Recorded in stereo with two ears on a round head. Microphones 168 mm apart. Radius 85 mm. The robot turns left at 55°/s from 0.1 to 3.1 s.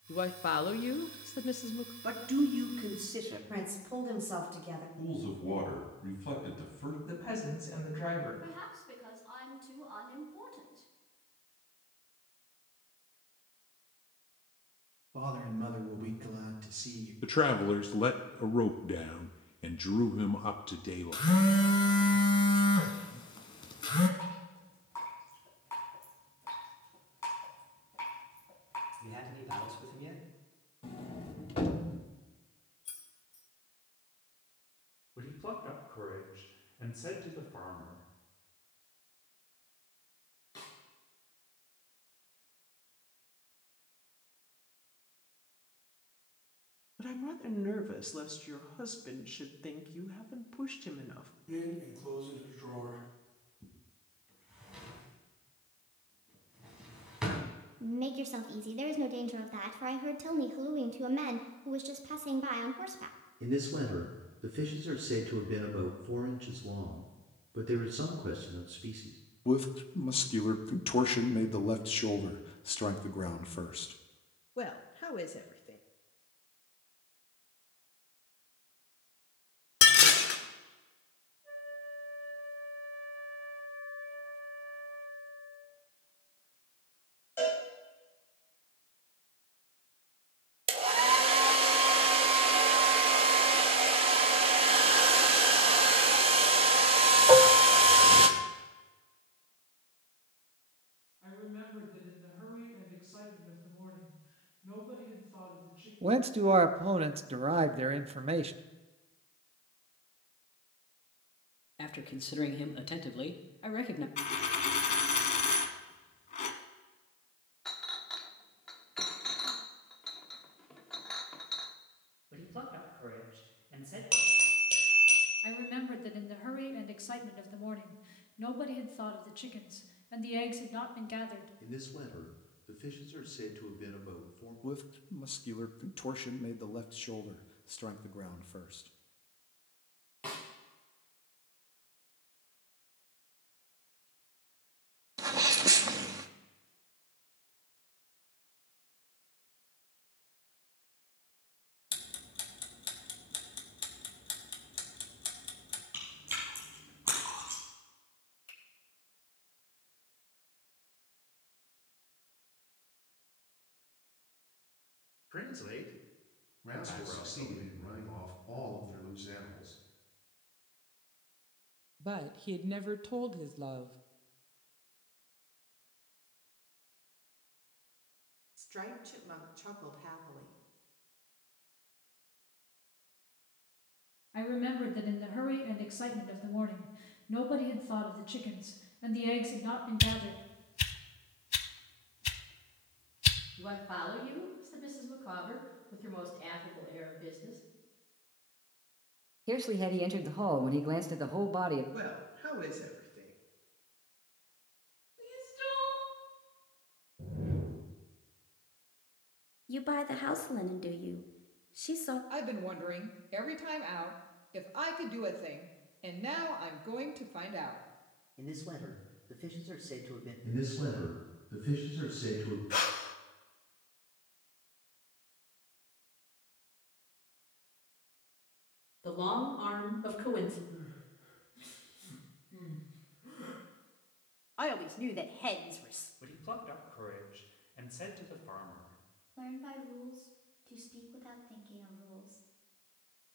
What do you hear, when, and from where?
0.1 s a woman speaking: 130° left, 0.7 m; by 1.9 s 30° left, 0.7 m
2.0 s a man speaking: 95° right, 1.8 m; by 3.4 s 150° right, 1.8 m
3.5 s a woman speaking: 15° right (ahead or behind), 4 m
5.0 s a man speaking: 50° left (ahead or behind), 5.5 m
7.0 s a woman speaking: 15° left (ahead or behind), 6 m
8.4 s a woman speaking: centre (ahead or behind), 5.5 m
15.1 s a man speaking: 65° right (ahead or behind), 2.5 m
17.2 s a man speaking: 30° left (ahead or behind), 0.7 m
21.1 s a phone buzzing: 30° left (ahead or behind), 1.6 m
24.2 s dripping: 15° left (ahead or behind), 5 m
29.0 s a man speaking: 20° right (ahead or behind), 4.5 m
30.8 s a sliding door: 30° left (ahead or behind), 1.2 m
32.9 s keys jangling: 35° left (ahead or behind), 2.5 m
35.2 s a man speaking: 20° left (ahead or behind), 1.9 m
40.5 s a snare drum: 20° left (ahead or behind), 5.5 m
47.0 s a woman speaking: 5° left (ahead or behind), 1.3 m
51.5 s a drawer: 5° right (ahead or behind), 3.5 m
57.8 s a woman speaking: 40° right (ahead or behind), 1.2 m
63.4 s a man speaking: 70° right (ahead or behind), 1.7 m
69.5 s a man speaking: 30° left (ahead or behind), 1.2 m
74.6 s a woman speaking: 35° left (ahead or behind), 0.8 m
79.8 s dishes clattering: 65° left (ahead or behind), 1.4 m
81.4 s a flute: 5° left (ahead or behind), 5.5 m
87.4 s a cowbell: 10° left (ahead or behind), 5.5 m
90.7 s a hair dryer: 30° right (ahead or behind), 0.9 m
97.3 s dishes clattering: 15° right (ahead or behind), 0.5 m
101.2 s a woman speaking: 5° left (ahead or behind), 6.5 m
106.0 s a man speaking: 35° right (ahead or behind), 0.7 m
111.8 s a man speaking: 30° left (ahead or behind), 1.2 m
114.2 s a dropped coin: 40° left (ahead or behind), 1.2 m
117.7 s a clink: 5° left (ahead or behind), 0.9 m
122.3 s a man speaking: 45° right (ahead or behind), 3.5 m
124.1 s a bell: 5° right (ahead or behind), 6 m
125.4 s a woman speaking: 50° left (ahead or behind), 1.7 m
131.6 s a man speaking: 45° left (ahead or behind), 2 m
134.6 s a man speaking: 30° left (ahead or behind), 0.8 m
140.2 s a snare drum: 10° left (ahead or behind), 5.5 m
145.2 s a sneeze: 20° right (ahead or behind), 0.7 m
151.9 s ticking: 30° left (ahead or behind), 1.3 m
155.9 s chewing: 10° right (ahead or behind), 5.5 m
158.5 s a finger snap: 30° left (ahead or behind), 3.5 m
165.3 s a man speaking: 50° left (ahead or behind), 2.5 m
166.6 s a man speaking: 35° left (ahead or behind), 6 m
172.0 s a woman speaking: 30° right (ahead or behind), 0.6 m
178.6 s a woman speaking: 60° right (ahead or behind), 2 m
184.3 s a woman speaking: 55° left (ahead or behind), 1.5 m
190.0 s a whoosh: 40° left (ahead or behind), 0.7 m
193.6 s a woman speaking: 5° left (ahead or behind), 7 m
199.5 s a man speaking: 25° right (ahead or behind), 0.9 m
201.9 s a woman speaking: 75° right (ahead or behind), 3.5 m
205.2 s crying: 65° left (ahead or behind), 5.5 m
207.2 s a whoosh: 45° right (ahead or behind), 1.4 m
209.7 s a woman speaking: 50° left (ahead or behind), 1.2 m
212.3 s a woman speaking: 35° right (ahead or behind), 1.3 m
218.4 s a man speaking: 10° right (ahead or behind), 2.0 m
220.4 s a man speaking: 15° left (ahead or behind), 5.5 m
222.7 s breathing: 45° left (ahead or behind), 1.0 m
229.0 s a woman speaking: 45° left (ahead or behind), 3 m
230.7 s crying: 40° left (ahead or behind), 7 m
234.6 s a woman speaking: 10° left (ahead or behind), 1.2 m
236.2 s a man speaking: 50° left (ahead or behind), 3 m
239.4 s a woman speaking: 5° right (ahead or behind), 5 m